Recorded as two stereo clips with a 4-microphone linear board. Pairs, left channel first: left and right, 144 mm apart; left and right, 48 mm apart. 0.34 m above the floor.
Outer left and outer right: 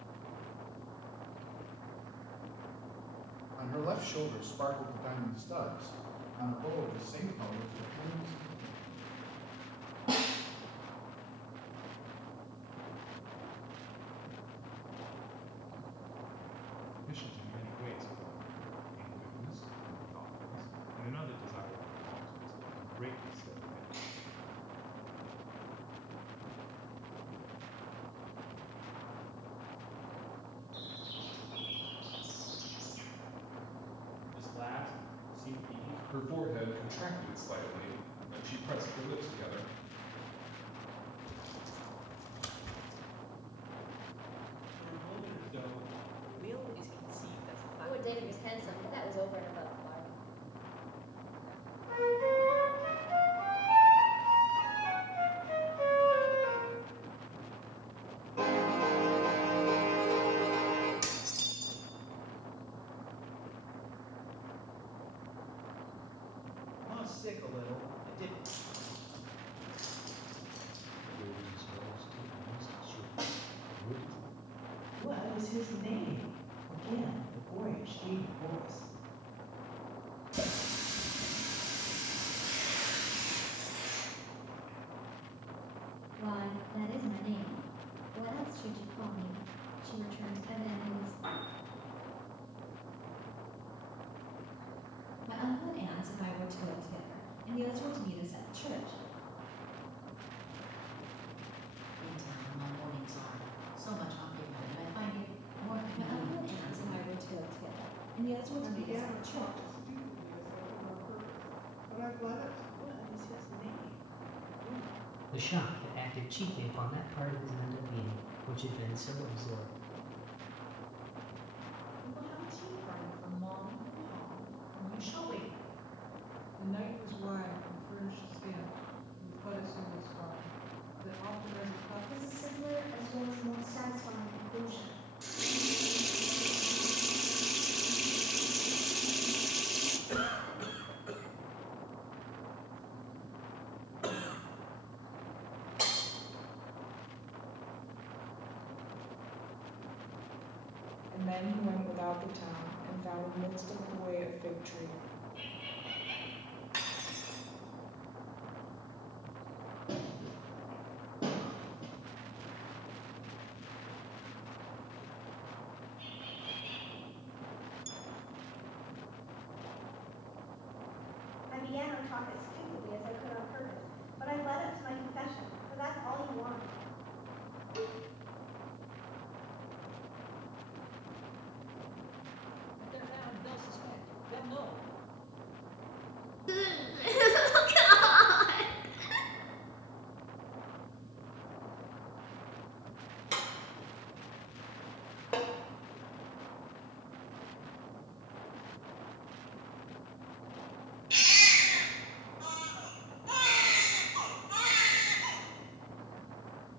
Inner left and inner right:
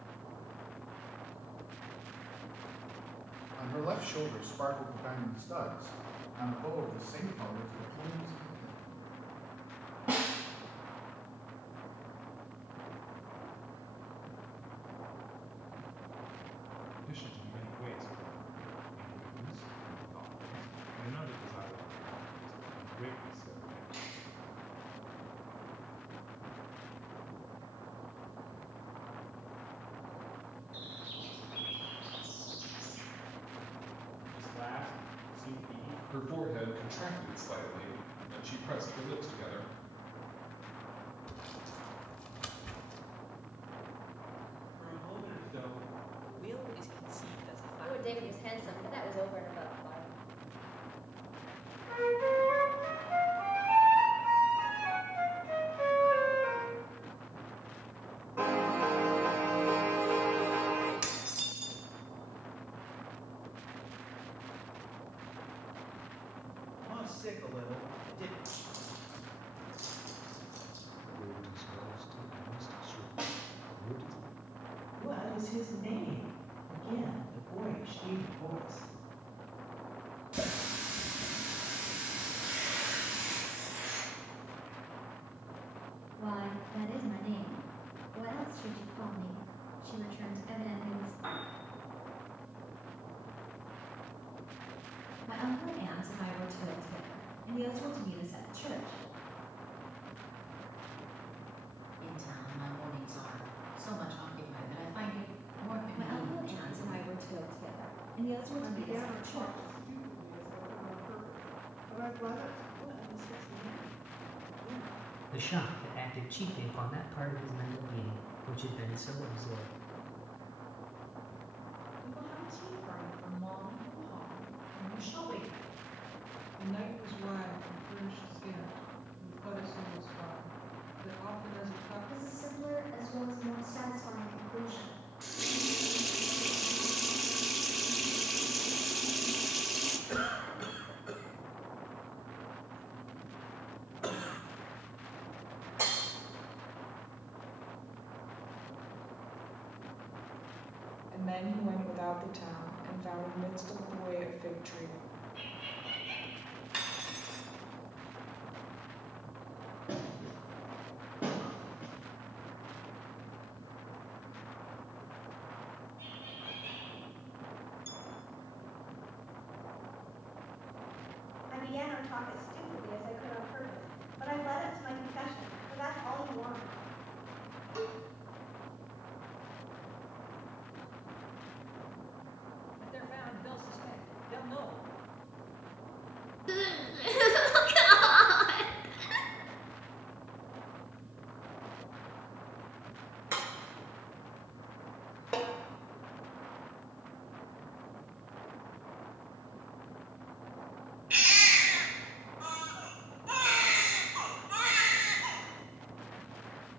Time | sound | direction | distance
3.6 | a man speaking | 20° right (ahead or behind) | 1.5 m
10.1 | a snare drum | 35° right (ahead or behind) | 2 m
17.1 | a man speaking | centre (ahead or behind) | 2.5 m
23.9 | a camera shutter | 15° right (ahead or behind) | 4.5 m
30.7 | a bird | 20° right (ahead or behind) | 4 m
34.3 | a man speaking | 5° right (ahead or behind) | 4.5 m
36.1 | a man speaking | 20° right (ahead or behind) | 2.5 m
41.3 | sawing | 20° left (ahead or behind) | 0.7 m
44.8 | a man speaking | 70° right (ahead or behind) | 3.5 m
46.2 | a man speaking | 10° right (ahead or behind) | 1.0 m
47.8 | a woman speaking | 25° left (ahead or behind) | 1.0 m
51.9 | a flute | 30° right (ahead or behind) | 2.5 m
58.4 | a piano | 55° right (ahead or behind) | 3.5 m
61.0 | dishes clattering | 25° right (ahead or behind) | 0.9 m
66.9 | a man speaking | 25° right (ahead or behind) | 1.5 m
68.5 | chewing | 65° right (ahead or behind) | 1.7 m
71.0 | a man speaking | 10° right (ahead or behind) | 1.1 m
73.2 | a snare drum | 25° right (ahead or behind) | 1.5 m
75.0 | a woman speaking | centre (ahead or behind) | 2 m
80.3 | a running tap | 25° right (ahead or behind) | 2 m
82.4 | tearing paper | 30° right (ahead or behind) | 2.5 m
86.2 | a woman speaking | 40° right (ahead or behind) | 1.7 m
91.2 | a piano | 35° right (ahead or behind) | 4.5 m
95.3 | a woman speaking | 75° right (ahead or behind) | 3.5 m
102.0 | a woman speaking | 30° right (ahead or behind) | 3 m
106.0 | a woman speaking | 50° right (ahead or behind) | 3 m
108.6 | a woman speaking | 60° right (ahead or behind) | 3 m
112.7 | a woman speaking | centre (ahead or behind) | 1.1 m
115.3 | a man speaking | 30° left (ahead or behind) | 1.0 m
122.0 | a woman speaking | 5° right (ahead or behind) | 4 m
126.6 | a woman speaking | 20° right (ahead or behind) | 3 m
132.1 | a woman speaking | 20° right (ahead or behind) | 2.0 m
135.2 | a running tap | centre (ahead or behind) | 0.6 m
140.1 | a cough | 15° left (ahead or behind) | 1.8 m
145.8 | breaking glass | 65° right (ahead or behind) | 4.5 m
151.1 | a woman speaking | 15° right (ahead or behind) | 1.5 m
155.3 | laughter | 10° right (ahead or behind) | 2 m
156.7 | cutlery clinking | 20° right (ahead or behind) | 1.4 m
159.9 | a thud | 35° right (ahead or behind) | 1.7 m
166.0 | laughter | 70° right (ahead or behind) | 4 m
167.9 | a bell | 50° right (ahead or behind) | 0.6 m
171.5 | a woman speaking | 10° left (ahead or behind) | 2 m
177.8 | a cowbell | 70° right (ahead or behind) | 1.3 m
182.8 | a man speaking | 35° left (ahead or behind) | 1.0 m
186.5 | crying | 20° left (ahead or behind) | 0.7 m
193.3 | breaking glass | 55° right (ahead or behind) | 1.8 m
195.3 | a snare drum | 10° left (ahead or behind) | 1.2 m
201.1 | a baby crying | 35° right (ahead or behind) | 1.3 m